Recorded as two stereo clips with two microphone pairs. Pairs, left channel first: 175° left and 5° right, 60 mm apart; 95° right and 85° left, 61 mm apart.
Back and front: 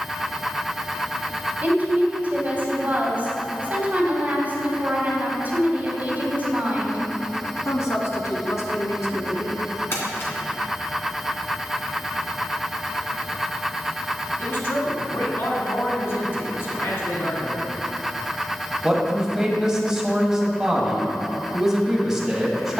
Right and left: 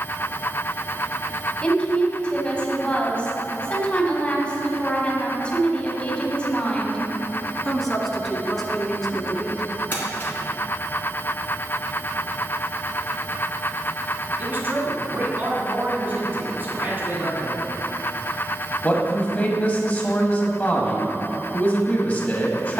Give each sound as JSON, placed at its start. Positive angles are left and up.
{"t": 1.6, "sound": "a woman speaking", "azimuth_deg": -35, "distance_m": 1.8}
{"t": 7.7, "sound": "a woman speaking", "azimuth_deg": 180, "distance_m": 1.7}
{"t": 9.9, "sound": "crumpling", "azimuth_deg": -145, "distance_m": 3.0}
{"t": 14.4, "sound": "a man speaking", "azimuth_deg": 140, "distance_m": 2.5}
{"t": 18.8, "sound": "a man speaking", "azimuth_deg": -80, "distance_m": 1.5}